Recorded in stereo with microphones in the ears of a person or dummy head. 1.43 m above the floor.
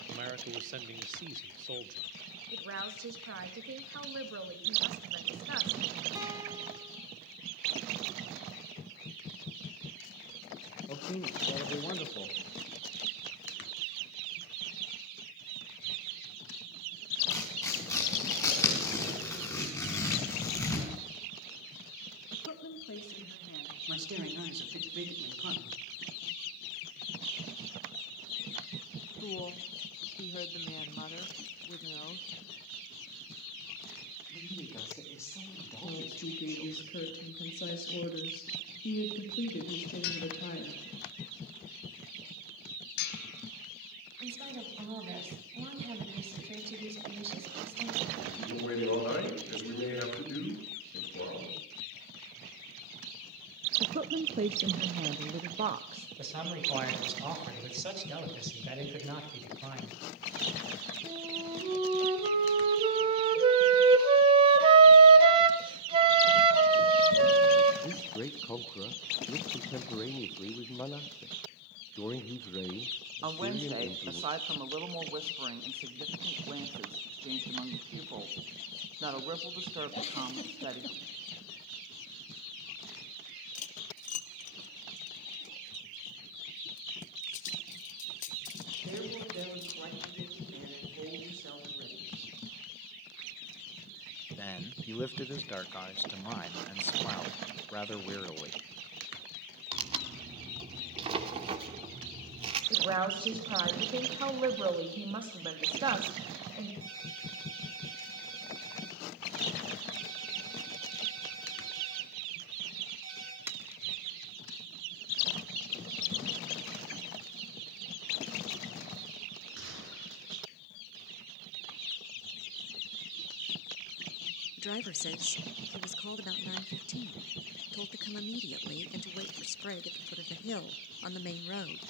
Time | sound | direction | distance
0.1 | a man speaking | 50° right (ahead or behind) | 0.8 m
2.5 | a woman speaking | 80° right | 2.5 m
6.2 | a guitar | 15° right (ahead or behind) | 5 m
10.9 | a man speaking | 30° left (ahead or behind) | 1.6 m
17.3 | tearing paper | 15° left (ahead or behind) | 5 m
22.3 | a woman speaking | 70° left (ahead or behind) | 3 m
23.9 | a man speaking | 65° right (ahead or behind) | 4 m
29.2 | a woman speaking | 35° left (ahead or behind) | 0.7 m
34.3 | a woman speaking | 15° left (ahead or behind) | 3.5 m
35.8 | a woman speaking | 50° left (ahead or behind) | 3 m
40.0 | a bell | 65° left (ahead or behind) | 3 m
44.2 | a woman speaking | 40° right (ahead or behind) | 9.5 m
48.2 | a man speaking | 65° left (ahead or behind) | 8 m
53.8 | a woman speaking | 40° right (ahead or behind) | 0.8 m
56.2 | a man speaking | 35° right (ahead or behind) | 6.5 m
61.0 | a flute | 30° right (ahead or behind) | 2.5 m
67.8 | a man speaking | 15° left (ahead or behind) | 0.8 m
73.2 | a woman speaking | 25° right (ahead or behind) | 1.8 m
79.9 | a giggle | 35° left (ahead or behind) | 3 m
83.5 | cutlery clinking | 45° left (ahead or behind) | 1.8 m
88.8 | a woman speaking | 75° right (ahead or behind) | 5.5 m
94.4 | a man speaking | 10° left (ahead or behind) | 0.7 m
99.7 | tearing paper | 30° right (ahead or behind) | 2.5 m
102.7 | a woman speaking | 25° right (ahead or behind) | 3 m
106.8 | a ringtone | 85° right | 8.5 m
113.5 | a splash | 10° right (ahead or behind) | 0.9 m
119.5 | a gunshot | 75° right (ahead or behind) | 5 m
124.6 | a woman speaking | 50° left (ahead or behind) | 0.6 m